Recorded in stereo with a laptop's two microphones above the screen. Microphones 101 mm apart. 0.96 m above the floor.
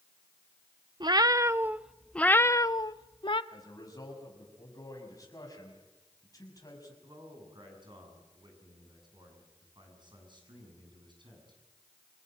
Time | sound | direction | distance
1.0 | a cat meowing | 45° right (ahead or behind) | 0.8 m
3.5 | a man speaking | 35° left (ahead or behind) | 6.5 m
7.0 | a man speaking | 50° right (ahead or behind) | 8 m